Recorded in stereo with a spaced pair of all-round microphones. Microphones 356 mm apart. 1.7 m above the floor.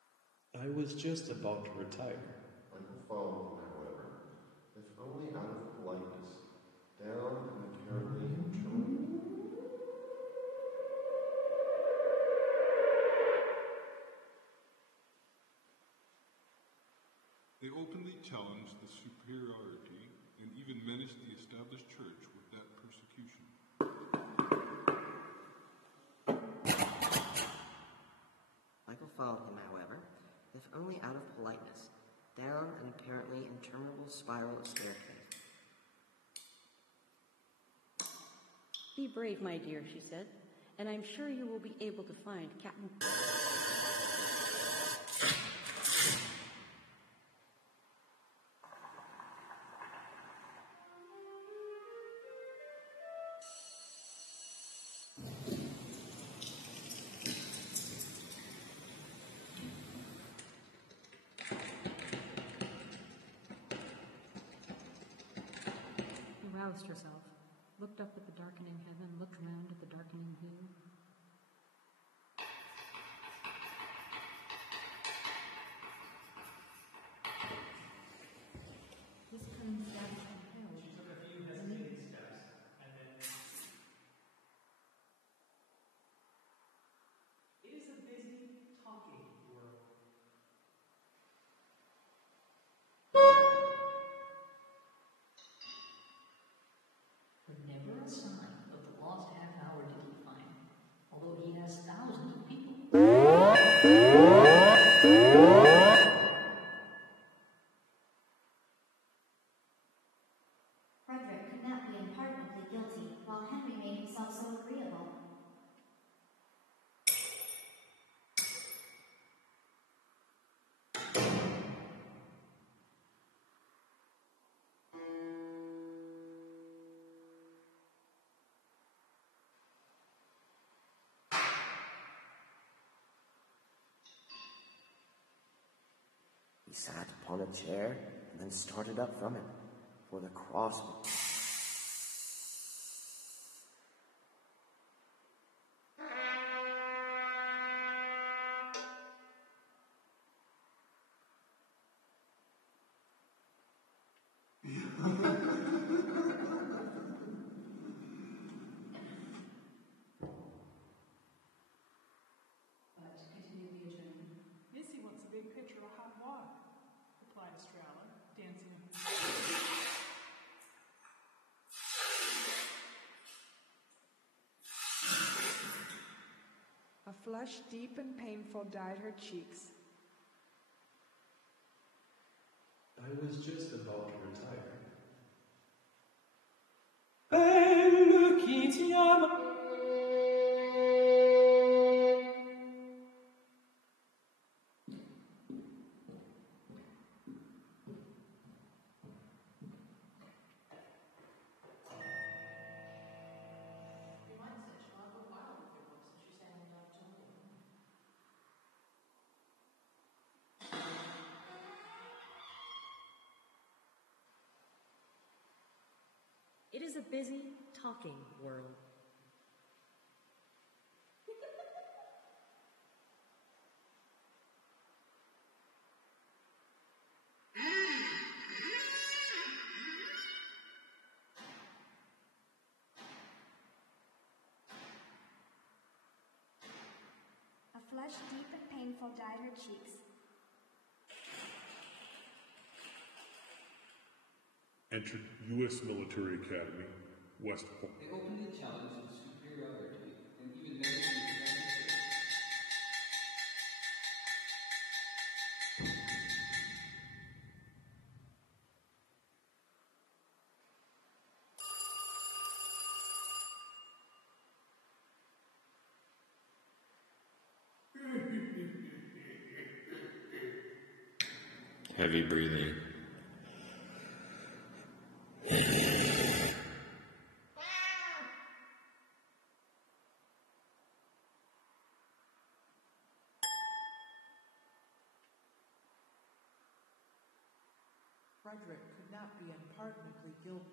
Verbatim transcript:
I was just about to retire. Uncle followed him, however, if only out of politeness, down in the Caribbean shore. They openly challenged the superiority and even menaced the established church with that persecution. Michael followed him, however, if only out of politeness, down an apparently interminable spiral of staircase. Be brave, my dear, she said, and I'm sure you will be able to find Captain... roused herself, looked up at the darkening heaven, looked round at the darkening view. This coming steps compelled. Took a few hesitating steps, and then... It is a busy, talking world. But never a sign of the lost half hour did he find, although he has thousands of people. Frederick could not be unpardonably guilty, while Henry made himself so agreeable. He sat upon a chair and then started up from it, for the cross was... But, continued Beatrice, Missy wants a big pitcher of hot water, replied Estrella, dancing. A flush deep and painful dyed her cheeks. I was just about to retire. Bello chi ti ama. It is a busy, talking world. A flush deep and painful dyed her cheeks. Entered U S Military Academy, West Point. They openly challenged the superiority and even mentioned the heavy breathing. Frederick could not be unpardonably guilty.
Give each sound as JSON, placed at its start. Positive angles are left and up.
{"t": 0.5, "sound": "a man speaking", "side_deg": -20, "distance_m": 1.1}
{"t": 2.7, "sound": "a man speaking", "side_deg": -15, "distance_m": 3.5}
{"t": 7.9, "sound": "a whoosh", "side_deg": -5, "distance_m": 4.5}
{"t": 17.6, "sound": "a man speaking", "side_deg": -65, "distance_m": 0.8}
{"t": 23.8, "sound": "knocking", "side_deg": -20, "distance_m": 0.6}
{"t": 26.6, "sound": "a zipper", "side_deg": -25, "distance_m": 0.6}
{"t": 28.9, "sound": "a man speaking", "side_deg": 50, "distance_m": 0.7}
{"t": 34.6, "sound": "crushing", "side_deg": 25, "distance_m": 1.2}
{"t": 39.0, "sound": "a woman speaking", "side_deg": 5, "distance_m": 0.6}
{"t": 43.0, "sound": "sawing", "side_deg": -40, "distance_m": 0.6}
{"t": 45.1, "sound": "tearing paper", "side_deg": -35, "distance_m": 1.0}
{"t": 48.6, "sound": "boiling", "side_deg": 5, "distance_m": 2.5}
{"t": 50.7, "sound": "a flute", "side_deg": 20, "distance_m": 3.5}
{"t": 53.4, "sound": "a bell", "side_deg": 0, "distance_m": 2.5}
{"t": 55.2, "sound": "running footsteps", "side_deg": 10, "distance_m": 2.5}
{"t": 60.4, "sound": "a rattle", "side_deg": 30, "distance_m": 1.2}
{"t": 66.4, "sound": "a woman speaking", "side_deg": -45, "distance_m": 0.6}
{"t": 72.4, "sound": "writing", "side_deg": 50, "distance_m": 4.5}
{"t": 77.4, "sound": "footsteps", "side_deg": 30, "distance_m": 2.0}
{"t": 79.3, "sound": "a woman speaking", "side_deg": 40, "distance_m": 1.1}
{"t": 80.8, "sound": "a man speaking", "side_deg": -70, "distance_m": 7.0}
{"t": 83.2, "sound": "tearing paper", "side_deg": -80, "distance_m": 1.1}
{"t": 87.6, "sound": "a woman speaking", "side_deg": -30, "distance_m": 4.5}
{"t": 93.1, "sound": "a car horn", "side_deg": 35, "distance_m": 3.0}
{"t": 95.4, "sound": "cutlery clinking", "side_deg": -30, "distance_m": 4.5}
{"t": 97.5, "sound": "a man speaking", "side_deg": 85, "distance_m": 2.5}
{"t": 102.9, "sound": "an alarm", "side_deg": 0, "distance_m": 0.7}
{"t": 111.1, "sound": "a woman speaking", "side_deg": 75, "distance_m": 1.6}
{"t": 117.1, "sound": "breaking glass", "side_deg": 30, "distance_m": 2.5}
{"t": 120.9, "sound": "a door slam", "side_deg": -30, "distance_m": 4.0}
{"t": 124.9, "sound": "a guitar", "side_deg": -70, "distance_m": 5.0}
{"t": 131.3, "sound": "a clap", "side_deg": 40, "distance_m": 6.0}
{"t": 134.1, "sound": "cutlery clinking", "side_deg": 70, "distance_m": 2.5}
{"t": 136.7, "sound": "a man speaking", "side_deg": 5, "distance_m": 0.9}
{"t": 141.0, "sound": "a hiss", "side_deg": -80, "distance_m": 1.4}
{"t": 146.0, "sound": "a trumpet", "side_deg": 30, "distance_m": 1.2}
{"t": 148.7, "sound": "a cowbell", "side_deg": 55, "distance_m": 0.5}
{"t": 154.6, "sound": "laughter", "side_deg": 60, "distance_m": 1.1}
{"t": 160.2, "sound": "knocking", "side_deg": -40, "distance_m": 1.1}
{"t": 163.0, "sound": "a woman speaking", "side_deg": -85, "distance_m": 4.5}
{"t": 164.7, "sound": "a woman speaking", "side_deg": -75, "distance_m": 1.2}
{"t": 168.9, "sound": "tearing paper", "side_deg": 5, "distance_m": 2.0}
{"t": 175.0, "sound": "chewing", "side_deg": -15, "distance_m": 5.0}
{"t": 177.1, "sound": "a woman speaking", "side_deg": 0, "distance_m": 0.6}
{"t": 183.0, "sound": "a man speaking", "side_deg": 30, "distance_m": 2.5}
{"t": 187.3, "sound": "dripping", "side_deg": 20, "distance_m": 0.6}
{"t": 189.4, "sound": "a violin", "side_deg": 10, "distance_m": 1.8}
{"t": 194.9, "sound": "footsteps", "side_deg": -30, "distance_m": 3.5}
{"t": 201.8, "sound": "a microwave", "side_deg": -15, "distance_m": 2.5}
{"t": 204.3, "sound": "a woman speaking", "side_deg": -75, "distance_m": 4.5}
{"t": 210.6, "sound": "a cupboard door", "side_deg": -5, "distance_m": 4.5}
{"t": 216.7, "sound": "a woman speaking", "side_deg": 30, "distance_m": 0.6}
{"t": 221.3, "sound": "a giggle", "side_deg": -15, "distance_m": 2.0}
{"t": 227.6, "sound": "a squeak", "side_deg": -25, "distance_m": 0.9}
{"t": 231.3, "sound": "a gunshot", "side_deg": 15, "distance_m": 6.5}
{"t": 237.7, "sound": "a woman speaking", "side_deg": 80, "distance_m": 0.9}
{"t": 241.1, "sound": "crumpling", "side_deg": 35, "distance_m": 3.0}
{"t": 244.9, "sound": "a man speaking", "side_deg": -25, "distance_m": 0.8}
{"t": 248.0, "sound": "a man speaking", "side_deg": 25, "distance_m": 6.5}
{"t": 250.8, "sound": "a bell", "side_deg": 30, "distance_m": 3.0}
{"t": 255.8, "sound": "an explosion", "side_deg": 55, "distance_m": 0.6}
{"t": 261.6, "sound": "a phone ringing", "side_deg": 10, "distance_m": 1.1}
{"t": 267.9, "sound": "laughter", "side_deg": 35, "distance_m": 5.0}
{"t": 271.2, "sound": "breathing", "side_deg": 20, "distance_m": 0.6}
{"t": 277.6, "sound": "a cat meowing", "side_deg": 20, "distance_m": 1.0}
{"t": 283.4, "sound": "a clink", "side_deg": 15, "distance_m": 0.8}
{"t": 288.4, "sound": "a woman speaking", "side_deg": 10, "distance_m": 1.5}